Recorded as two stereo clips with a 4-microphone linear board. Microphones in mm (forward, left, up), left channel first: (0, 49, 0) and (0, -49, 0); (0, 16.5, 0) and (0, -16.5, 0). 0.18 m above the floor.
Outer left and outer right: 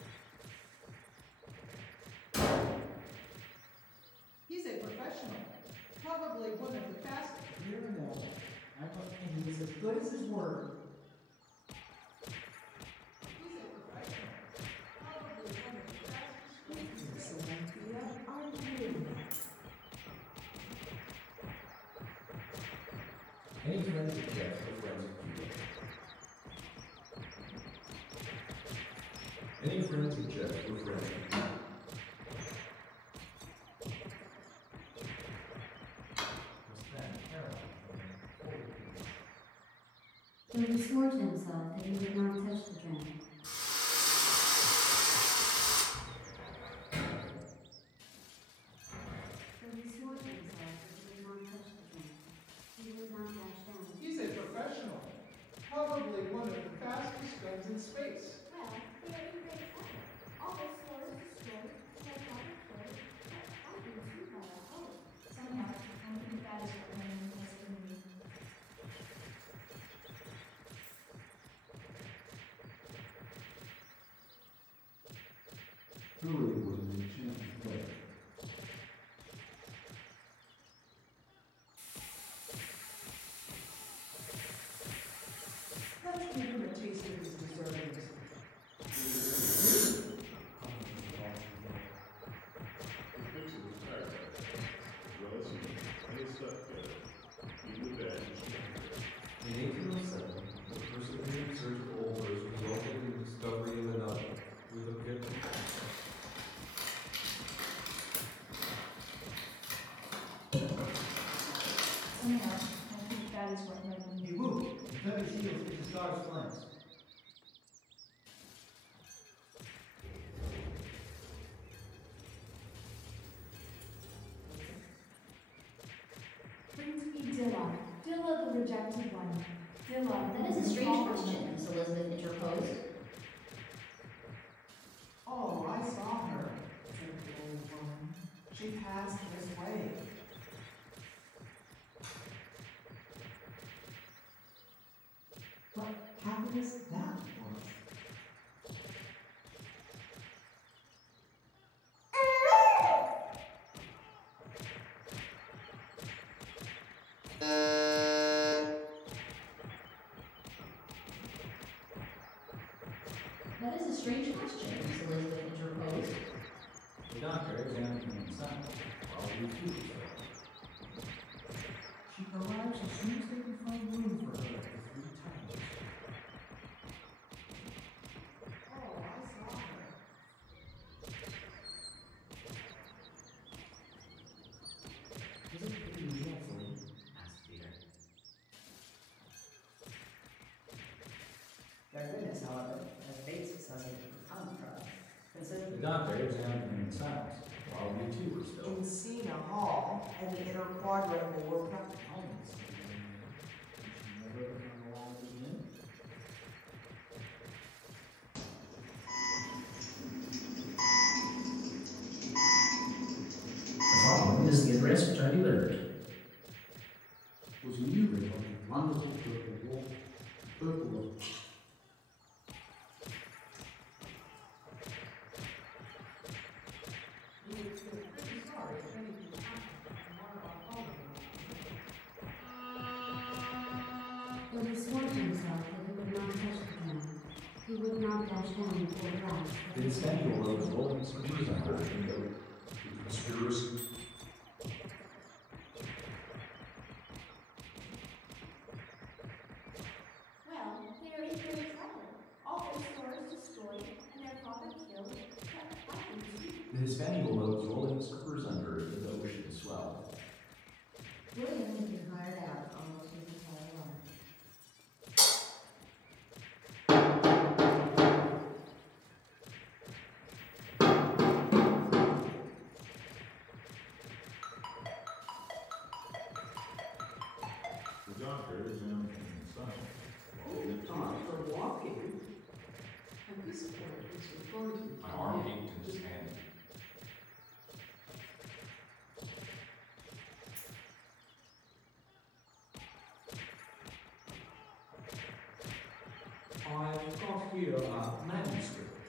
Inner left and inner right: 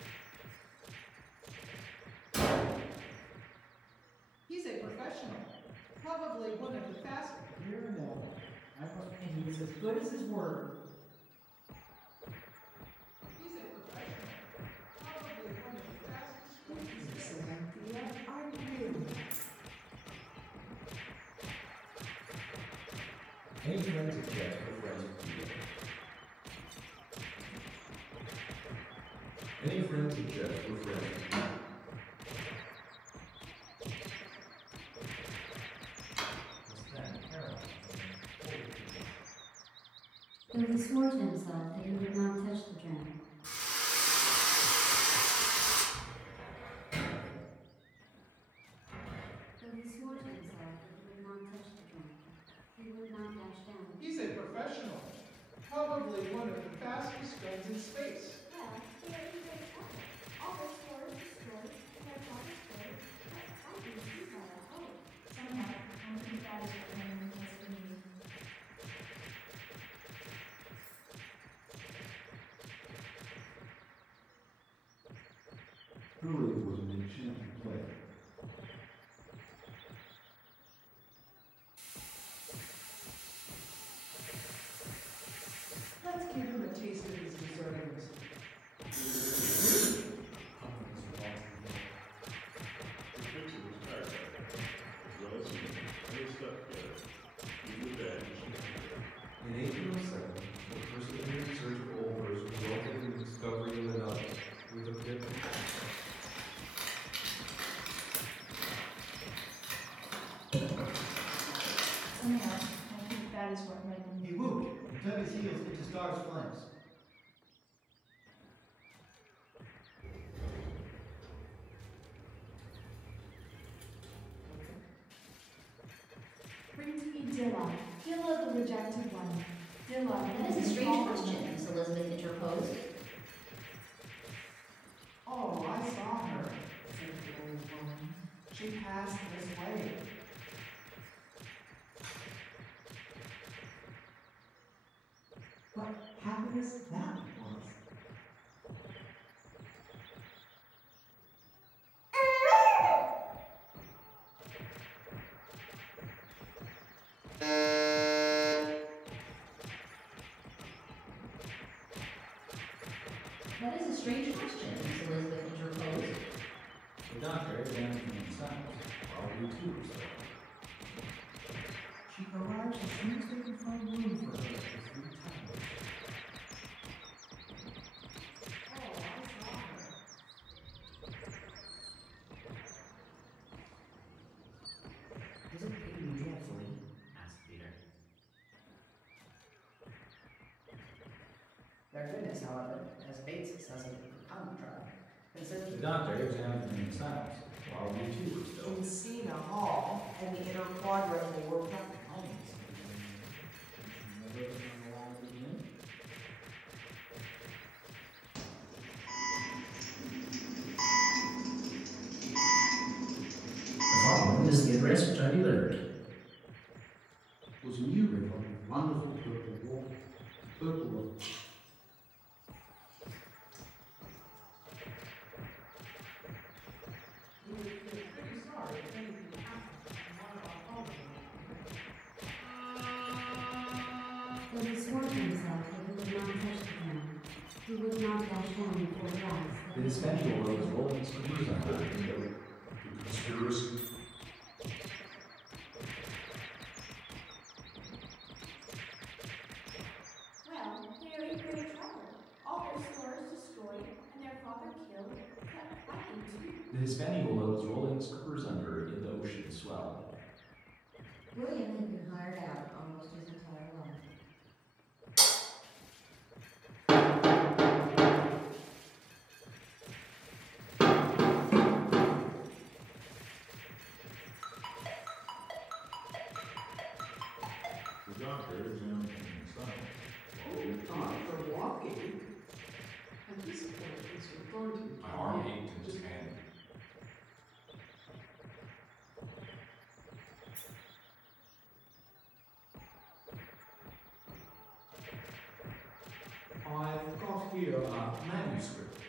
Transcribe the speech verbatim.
He's a professional. Probably one of the fastest. Here we go. And he's as good as his word. He's a professional. Probably one of the fastest. Samantha, aren't you? Any friends of Jeff or friends of Peter? Any friends of Jeff or friends of Peter? Though he swore to himself that he would not touch the dragon. Though he swore to himself that he would not touch the dragon, he would not dash down. He's a professional. Probably one of the fastest guns in space. Well, they are even great trouble. All their stores destroyed, their bodies destroyed, but I can see by a hole. Somehow, I think that is what Raymond has to me. Truly was an enchanting play. Let's give him a taste of his deservings. The picture was tired. Well, as you know, stuff together. Even the bad in eighteen oh seven, the perseverant search for Olbers resulted in the discovery of another, with a different. Somehow, I think that is what led him. He moved and took his heels into Star's flanks. Bring to me Dilla. Dilla the rejected one. Dilla. That is a strange question, Miss Elizabeth interposed. Oh, I saw her, said the old woman. She passed this way. What happiness that was. That is a strange question, Miss Elizabeth interposed. The doctor examined him inside, while we too were still. She arrives as soon as they can find room for her for three times. Oh, I saw her. Is it pretty dreadfully? Asked Peter. Their goodness, however, has Bates says it contra. The doctor examined him in silence, while we too were still. In Cena Hall and the inner quadrangle were practiced. The following is the address which I delivered. Was a new ribbon of wonderful purple wall, purple wall. But he swore to himself that he would not touch the ground. He would not dash down before glass. The dispensable rose rolling screws on her window. The conspiracy. Well, they are in great trouble. All their stores destroyed, and their father killed, but I can do. The Hispanic rose rolling screws under in the ocean swell. William had been hired out almost his entire life. The doctor examined him inside. Oh, Doctor walking. At this point, he's referring to my arm ached in his hand. I've got here a manuscript.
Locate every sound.
2.3 s a gunshot: centre (ahead or behind), 1.5 m
4.5 s a woman speaking: 5° left (ahead or behind), 1.0 m
7.5 s a man speaking: 25° right (ahead or behind), 1.9 m
9.2 s a woman speaking: 60° left (ahead or behind), 1.8 m
13.4 s a woman speaking: 25° right (ahead or behind), 1.7 m
16.7 s a woman speaking: 25° left (ahead or behind), 1.2 m
19.3 s a dropped coin: 40° left (ahead or behind), 0.5 m
23.6 s a man speaking: 25° right (ahead or behind), 1.3 m
29.6 s a man speaking: 20° right (ahead or behind), 1.9 m
31.3 s a door slam: 10° right (ahead or behind), 0.7 m
36.7 s a man speaking: 15° right (ahead or behind), 1.1 m
40.5 s a woman speaking: 15° left (ahead or behind), 1.5 m
43.4 s a drill: 60° left (ahead or behind), 1.1 m
45.9 s a cupboard door: 20° left (ahead or behind), 1.5 m
49.6 s a woman speaking: 10° left (ahead or behind), 1.2 m
54.0 s a woman speaking: 20° left (ahead or behind), 1.2 m
58.5 s a woman speaking: 20° right (ahead or behind), 1.0 m
65.3 s a woman speaking: 5° left (ahead or behind), 1.4 m
70.8 s a dropped coin: 25° right (ahead or behind), 1.4 m
76.2 s a man speaking: 60° left (ahead or behind), 1.9 m
81.8 s frying: 20° right (ahead or behind), 1.2 m
86.0 s a woman speaking: 20° left (ahead or behind), 1.7 m
88.9 s a zipper: 20° left (ahead or behind), 1.2 m
90.6 s a man speaking: 25° right (ahead or behind), 1.6 m
93.2 s a man speaking: 35° left (ahead or behind), 1.9 m
99.4 s a man speaking: 20° left (ahead or behind), 1.3 m
105.2 s crumpling: 45° right (ahead or behind), 1.0 m
112.1 s a woman speaking: 20° right (ahead or behind), 1.1 m
114.2 s a man speaking: 25° right (ahead or behind), 1.6 m
120.0 s a cupboard door: 45° right (ahead or behind), 0.7 m
126.8 s a woman speaking: 20° left (ahead or behind), 1.1 m
130.3 s a woman speaking: 20° left (ahead or behind), 1.3 m
135.3 s a woman speaking: 20° left (ahead or behind), 1.0 m
142.0 s a camera shutter: 85° left, 1.5 m
145.8 s a woman speaking: 35° left (ahead or behind), 1.6 m
152.1 s a baby crying: 35° left (ahead or behind), 0.7 m
157.4 s a buzzer: 55° right (ahead or behind), 0.9 m
163.6 s a woman speaking: 40° left (ahead or behind), 1.5 m
167.1 s a man speaking: 15° right (ahead or behind), 1.5 m
172.1 s a man speaking: 25° left (ahead or behind), 1.8 m
178.7 s a woman speaking: 40° left (ahead or behind), 1.6 m
180.4 s a squeak: 45° left (ahead or behind), 0.5 m
185.5 s a man speaking: 50° left (ahead or behind), 1.8 m
191.9 s a man speaking: 30° left (ahead or behind), 1.2 m
195.7 s a man speaking: 45° left (ahead or behind), 1.6 m
198.6 s a woman speaking: 15° right (ahead or behind), 1.0 m
201.9 s a man speaking: 15° right (ahead or behind), 1.7 m
208.3 s an alarm: 30° left (ahead or behind), 1.6 m
213.9 s a man speaking: 10° right (ahead or behind), 2.0 m
217.6 s a man speaking: 25° left (ahead or behind), 2.0 m
221.2 s a splash: 25° right (ahead or behind), 0.7 m
227.4 s a woman speaking: 20° right (ahead or behind), 1.6 m
232.4 s a violin: 5° left (ahead or behind), 0.5 m
234.5 s a woman speaking: 30° right (ahead or behind), 1.4 m
239.7 s a man speaking: 20° right (ahead or behind), 1.0 m
241.2 s a man speaking: centre (ahead or behind), 1.2 m
243.8 s a microwave: 25° left (ahead or behind), 0.8 m
250.4 s a woman speaking: 15° left (ahead or behind), 1.5 m
256.7 s a man speaking: 20° left (ahead or behind), 1.2 m
261.4 s a woman speaking: 30° left (ahead or behind), 1.5 m
265.2 s breaking glass: 15° left (ahead or behind), 1.7 m
266.9 s hammering: 35° right (ahead or behind), 1.0 m
271.5 s a snare drum: 60° left (ahead or behind), 0.6 m
274.4 s a ringtone: 5° left (ahead or behind), 0.6 m
278.1 s a man speaking: 20° right (ahead or behind), 2.0 m
280.4 s a woman speaking: 5° right (ahead or behind), 1.2 m
285.0 s a man speaking: 10° left (ahead or behind), 1.2 m
290.6 s a dropped coin: 60° left (ahead or behind), 1.0 m
296.6 s a man speaking: 10° right (ahead or behind), 1.2 m